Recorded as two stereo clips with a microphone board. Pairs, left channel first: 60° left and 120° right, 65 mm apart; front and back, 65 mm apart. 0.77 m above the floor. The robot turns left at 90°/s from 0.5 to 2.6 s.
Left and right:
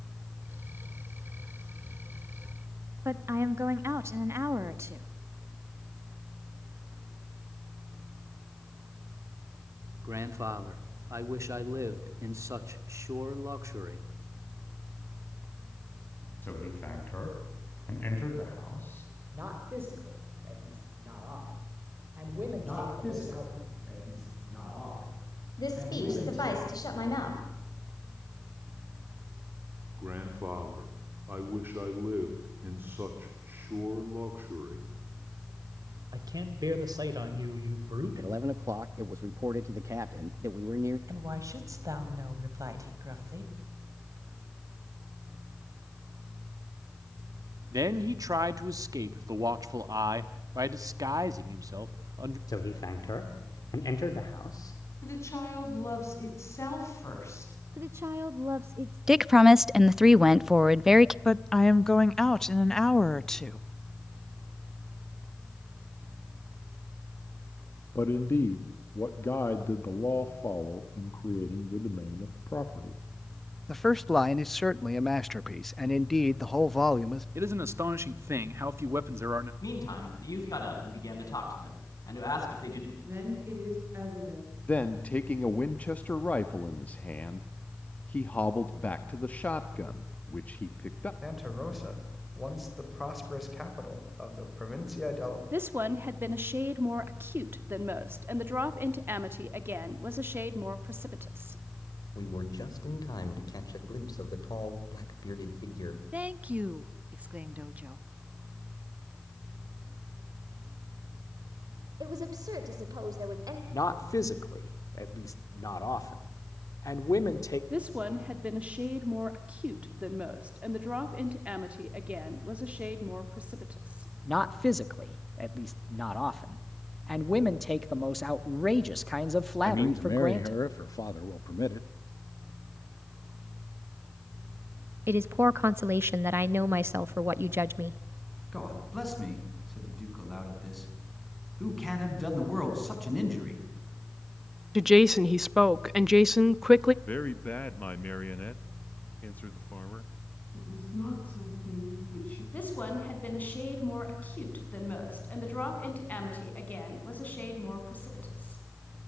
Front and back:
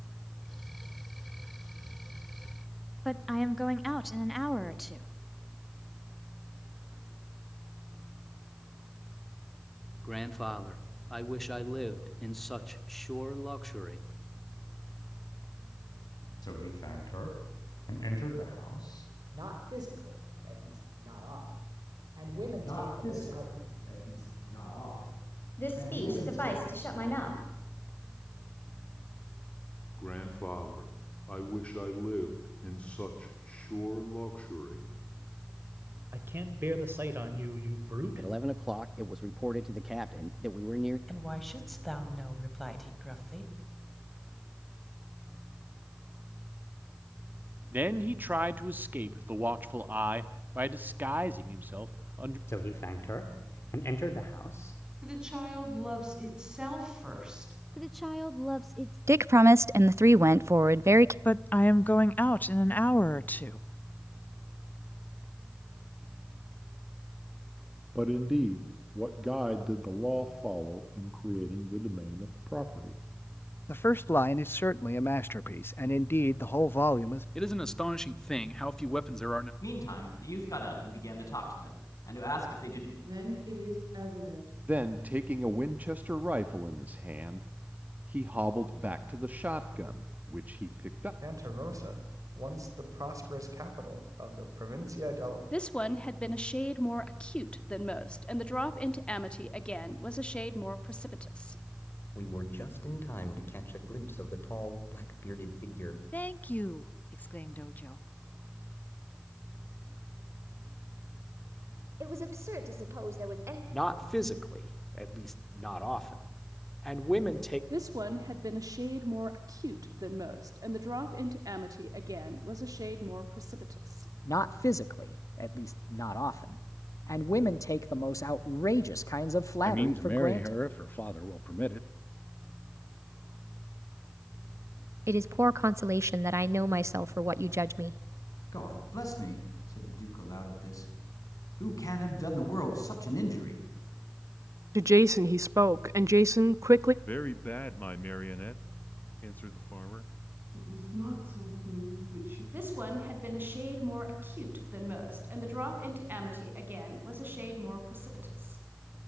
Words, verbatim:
But I am going out in an hour or two. Grandfather, I wish I lived in such sure luxury. So he thanked her and entered the house. Not physically, at least not often. And women not physically, at least not often. This speech sufficed to shut my mouth. Grandfather, I wish I lived in such sure luxury. I can't bear the sight on you, you brute. At eleven o'clock, it was reported to the captain that we were near... And why shouldst thou know, replied he gruffly. Then he tried to escape the watchful eye by disguising himself under... So he thanked her and entered the house. For the child loves itself first. For the child loves its... Dick promised, and the three went forward very... But I am going out in an hour or two. But indeed, what guide did the law follow in creating the domain of property? The first line is certainly a masterpiece, and indeed the whole volume is... It is an astonishing thing how few weapons there are... Meantime, the youth got up and began to talk to them, and to ask if they did... Then it is evident. Then, taking a Winchester rifle in his hand, he hobbled back to the shotgun, which he picked up. Santa Rosa, once the prosperous capital of the Provincia del... This one had been a shade more acute than most, and the drop into amity again was a shade more precipitous. We were just in time to catch a glimpse of the tall, black-bearded figure. Thank you, exclaimed Ojo. It was absurd to suppose there was any... Not physically, at least not often. And women take... This one had been a shade more acute than most, and the drop into amity again was a shade more precipitous. Not physically, at least not often. And women take the most outrageous kinds of flattery I mean to for marry granted. Her if her father will permit it. It is poor consolation that I know myself for what you judge me. God bless me, said the Duke aloud at this. Who can have done the world such an injury? To Jason he spoke, and Jason quickly... Very bad, my marionette, answered the farmer. It was not something which... This one had been a shade more acute than most, and the drop into amity again was a shade more precipitous.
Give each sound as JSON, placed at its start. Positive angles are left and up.
{"t": 3.0, "sound": "a woman speaking", "azimuth_deg": -95, "distance_m": 1.6}
{"t": 10.0, "sound": "a man speaking", "azimuth_deg": -85, "distance_m": 2.0}
{"t": 16.4, "sound": "a man speaking", "azimuth_deg": 0, "distance_m": 5.0}
{"t": 19.3, "sound": "a man speaking", "azimuth_deg": 180, "distance_m": 4.5}
{"t": 22.6, "sound": "a man speaking", "azimuth_deg": -30, "distance_m": 9.5}
{"t": 25.6, "sound": "a woman speaking", "azimuth_deg": 55, "distance_m": 4.5}
{"t": 30.0, "sound": "a man speaking", "azimuth_deg": -70, "distance_m": 2.5}
{"t": 36.1, "sound": "a man speaking", "azimuth_deg": -125, "distance_m": 3.0}
{"t": 38.2, "sound": "a man speaking", "azimuth_deg": -95, "distance_m": 0.8}
{"t": 41.1, "sound": "a woman speaking", "azimuth_deg": -90, "distance_m": 4.0}
{"t": 47.7, "sound": "a man speaking", "azimuth_deg": -120, "distance_m": 1.3}
{"t": 52.5, "sound": "a man speaking", "azimuth_deg": 45, "distance_m": 2.0}
{"t": 55.0, "sound": "a woman speaking", "azimuth_deg": 100, "distance_m": 8.5}
{"t": 57.8, "sound": "a woman speaking", "azimuth_deg": -90, "distance_m": 0.8}
{"t": 59.1, "sound": "a woman speaking", "azimuth_deg": 155, "distance_m": 0.5}
{"t": 61.2, "sound": "a woman speaking", "azimuth_deg": -20, "distance_m": 0.6}
{"t": 68.0, "sound": "a man speaking", "azimuth_deg": 95, "distance_m": 1.6}
{"t": 73.7, "sound": "a man speaking", "azimuth_deg": -30, "distance_m": 0.6}
{"t": 77.3, "sound": "a man speaking", "azimuth_deg": -80, "distance_m": 1.1}
{"t": 79.6, "sound": "a man speaking", "azimuth_deg": 35, "distance_m": 8.5}
{"t": 83.0, "sound": "a woman speaking", "azimuth_deg": -170, "distance_m": 9.5}
{"t": 84.7, "sound": "a man speaking", "azimuth_deg": 120, "distance_m": 1.1}
{"t": 91.2, "sound": "a man speaking", "azimuth_deg": 150, "distance_m": 4.0}
{"t": 95.5, "sound": "a woman speaking", "azimuth_deg": -75, "distance_m": 1.5}
{"t": 102.2, "sound": "a man speaking", "azimuth_deg": 55, "distance_m": 4.0}
{"t": 106.1, "sound": "a woman speaking", "azimuth_deg": -60, "distance_m": 0.9}
{"t": 112.0, "sound": "a woman speaking", "azimuth_deg": -135, "distance_m": 2.5}
{"t": 113.7, "sound": "a man speaking", "azimuth_deg": 85, "distance_m": 2.0}
{"t": 117.7, "sound": "a woman speaking", "azimuth_deg": 170, "distance_m": 1.8}
{"t": 124.2, "sound": "a man speaking", "azimuth_deg": -30, "distance_m": 1.0}
{"t": 129.6, "sound": "a man speaking", "azimuth_deg": 60, "distance_m": 0.8}
{"t": 135.1, "sound": "a woman speaking", "azimuth_deg": -155, "distance_m": 0.7}
{"t": 138.5, "sound": "a man speaking", "azimuth_deg": -30, "distance_m": 6.0}
{"t": 144.8, "sound": "a woman speaking", "azimuth_deg": 155, "distance_m": 0.7}
{"t": 147.0, "sound": "a man speaking", "azimuth_deg": 25, "distance_m": 1.0}
{"t": 150.5, "sound": "a woman speaking", "azimuth_deg": 125, "distance_m": 7.5}
{"t": 152.5, "sound": "a woman speaking", "azimuth_deg": 120, "distance_m": 7.0}